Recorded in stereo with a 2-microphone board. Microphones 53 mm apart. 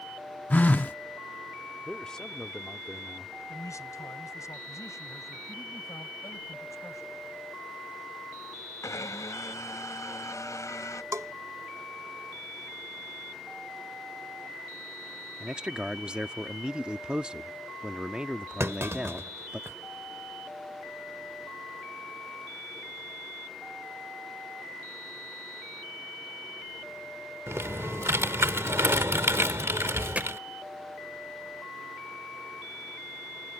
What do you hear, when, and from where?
0.5 s a phone buzzing: 30° left (ahead or behind)
1.9 s a man speaking: 15° left (ahead or behind)
3.5 s a man speaking: 70° left (ahead or behind)
8.8 s a blender: 70° left (ahead or behind)
11.1 s a bell: 70° right (ahead or behind)
15.4 s a man speaking: 20° right (ahead or behind)
18.6 s a clunk: 50° right (ahead or behind)
27.5 s typing on a keyboard: 50° right (ahead or behind)
30.1 s hammering: 25° right (ahead or behind)